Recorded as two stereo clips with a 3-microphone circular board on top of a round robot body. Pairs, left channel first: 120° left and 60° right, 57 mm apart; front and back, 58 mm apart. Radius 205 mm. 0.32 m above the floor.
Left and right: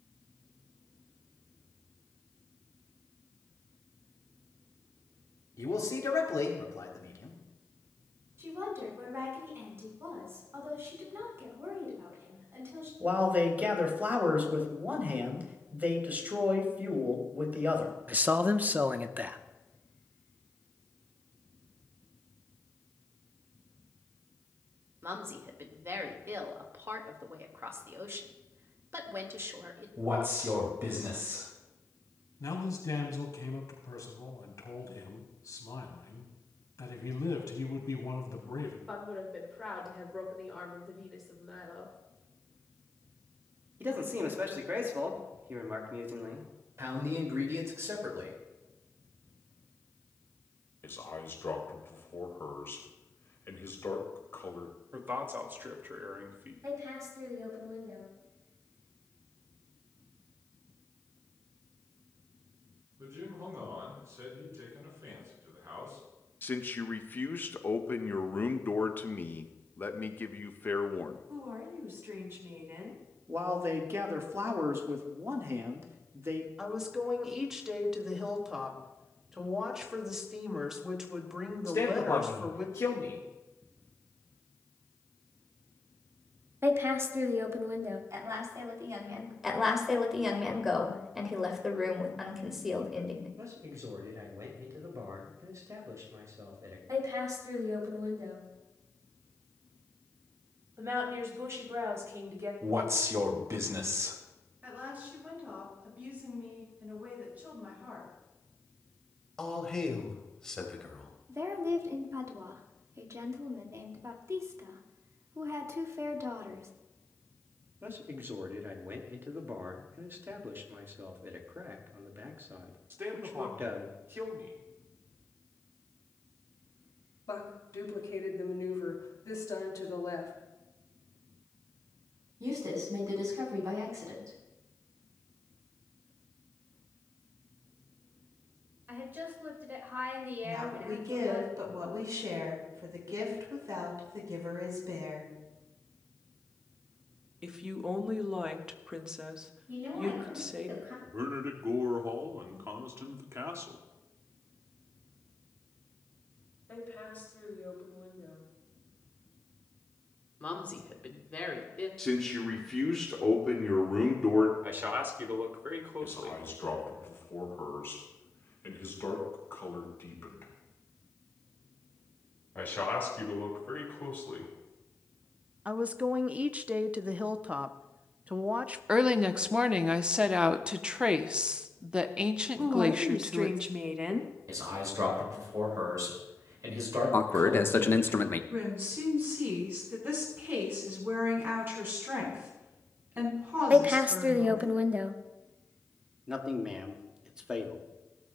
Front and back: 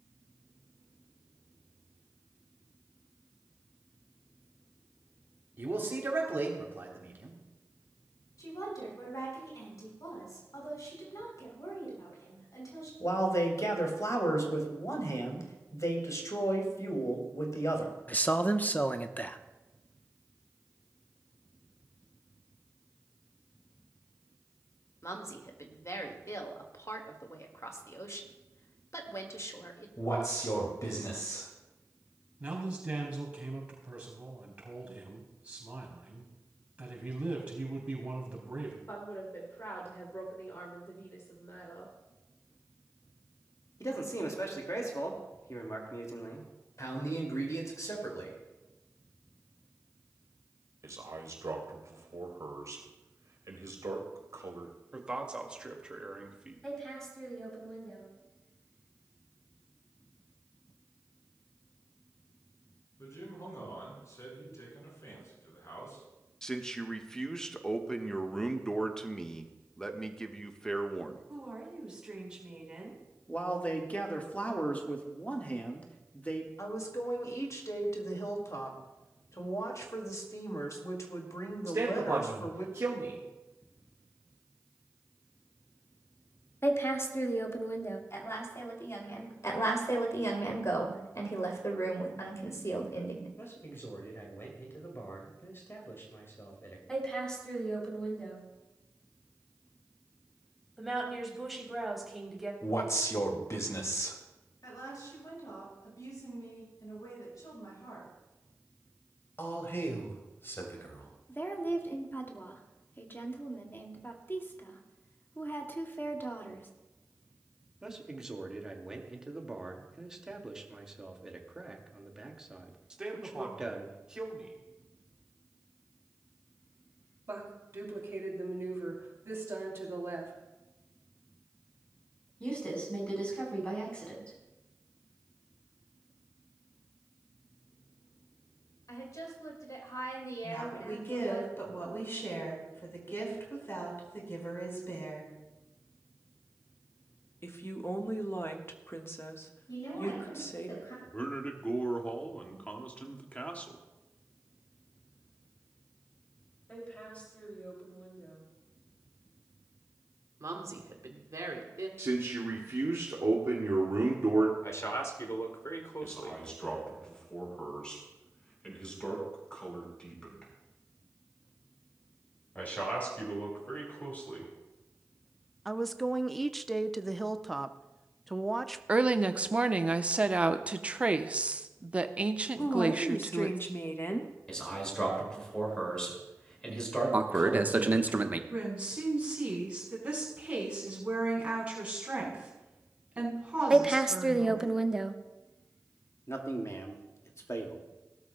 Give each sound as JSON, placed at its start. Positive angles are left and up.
{"t": 5.6, "sound": "a man speaking", "azimuth_deg": 130, "distance_m": 3.0}
{"t": 8.4, "sound": "a woman speaking", "azimuth_deg": -15, "distance_m": 6.5}
{"t": 13.0, "sound": "a man speaking", "azimuth_deg": 0, "distance_m": 3.0}
{"t": 18.1, "sound": "a man speaking", "azimuth_deg": -30, "distance_m": 1.0}
{"t": 25.0, "sound": "a woman speaking", "azimuth_deg": -25, "distance_m": 1.8}
{"t": 30.0, "sound": "a man speaking", "azimuth_deg": -15, "distance_m": 3.5}
{"t": 32.4, "sound": "a man speaking", "azimuth_deg": 115, "distance_m": 4.5}
{"t": 38.9, "sound": "a woman speaking", "azimuth_deg": 30, "distance_m": 2.5}
{"t": 43.8, "sound": "a man speaking", "azimuth_deg": -15, "distance_m": 2.0}
{"t": 46.8, "sound": "a man speaking", "azimuth_deg": -25, "distance_m": 3.5}
{"t": 50.8, "sound": "a man speaking", "azimuth_deg": 165, "distance_m": 3.0}
{"t": 54.9, "sound": "a man speaking", "azimuth_deg": -110, "distance_m": 2.0}
{"t": 56.6, "sound": "a woman speaking", "azimuth_deg": -80, "distance_m": 7.5}
{"t": 63.0, "sound": "a man speaking", "azimuth_deg": -30, "distance_m": 6.5}
{"t": 66.4, "sound": "a man speaking", "azimuth_deg": 75, "distance_m": 1.3}
{"t": 71.3, "sound": "a woman speaking", "azimuth_deg": -105, "distance_m": 4.0}
{"t": 73.3, "sound": "a man speaking", "azimuth_deg": -55, "distance_m": 1.5}
{"t": 76.6, "sound": "a woman speaking", "azimuth_deg": 20, "distance_m": 2.0}
{"t": 81.7, "sound": "a man speaking", "azimuth_deg": 140, "distance_m": 2.0}
{"t": 86.6, "sound": "a woman speaking", "azimuth_deg": -30, "distance_m": 1.8}
{"t": 88.1, "sound": "a woman speaking", "azimuth_deg": -35, "distance_m": 3.0}
{"t": 89.4, "sound": "a woman speaking", "azimuth_deg": 25, "distance_m": 3.0}
{"t": 93.4, "sound": "a man speaking", "azimuth_deg": -40, "distance_m": 3.0}
{"t": 96.9, "sound": "a woman speaking", "azimuth_deg": -75, "distance_m": 5.0}
{"t": 100.8, "sound": "a woman speaking", "azimuth_deg": -90, "distance_m": 4.0}
{"t": 102.6, "sound": "a man speaking", "azimuth_deg": -30, "distance_m": 2.0}
{"t": 104.6, "sound": "a woman speaking", "azimuth_deg": 0, "distance_m": 6.0}
{"t": 109.4, "sound": "a man speaking", "azimuth_deg": 40, "distance_m": 3.0}
{"t": 111.3, "sound": "a woman speaking", "azimuth_deg": -45, "distance_m": 2.0}
{"t": 117.8, "sound": "a man speaking", "azimuth_deg": -100, "distance_m": 1.9}
{"t": 122.9, "sound": "a man speaking", "azimuth_deg": -105, "distance_m": 3.0}
{"t": 127.3, "sound": "a woman speaking", "azimuth_deg": 135, "distance_m": 3.0}
{"t": 132.4, "sound": "a woman speaking", "azimuth_deg": -70, "distance_m": 5.5}
{"t": 138.9, "sound": "a woman speaking", "azimuth_deg": -5, "distance_m": 3.5}
{"t": 140.4, "sound": "a woman speaking", "azimuth_deg": -45, "distance_m": 4.0}
{"t": 147.4, "sound": "a woman speaking", "azimuth_deg": 10, "distance_m": 1.4}
{"t": 149.7, "sound": "a woman speaking", "azimuth_deg": -5, "distance_m": 6.5}
{"t": 151.1, "sound": "a man speaking", "azimuth_deg": -60, "distance_m": 1.8}
{"t": 156.7, "sound": "a woman speaking", "azimuth_deg": 65, "distance_m": 2.5}
{"t": 160.4, "sound": "a woman speaking", "azimuth_deg": 180, "distance_m": 2.5}
{"t": 162.0, "sound": "a man speaking", "azimuth_deg": -160, "distance_m": 1.9}
{"t": 164.6, "sound": "a man speaking", "azimuth_deg": -15, "distance_m": 2.0}
{"t": 166.0, "sound": "a man speaking", "azimuth_deg": 75, "distance_m": 4.0}
{"t": 172.6, "sound": "a man speaking", "azimuth_deg": 60, "distance_m": 3.5}
{"t": 175.7, "sound": "a woman speaking", "azimuth_deg": -85, "distance_m": 0.8}
{"t": 178.9, "sound": "a woman speaking", "azimuth_deg": -125, "distance_m": 0.9}
{"t": 182.6, "sound": "a woman speaking", "azimuth_deg": 10, "distance_m": 1.3}
{"t": 184.5, "sound": "a man speaking", "azimuth_deg": -75, "distance_m": 4.5}
{"t": 187.1, "sound": "a man speaking", "azimuth_deg": 135, "distance_m": 1.1}
{"t": 188.5, "sound": "a woman speaking", "azimuth_deg": -110, "distance_m": 6.0}
{"t": 193.7, "sound": "a woman speaking", "azimuth_deg": -105, "distance_m": 1.0}
{"t": 196.3, "sound": "a man speaking", "azimuth_deg": 15, "distance_m": 1.9}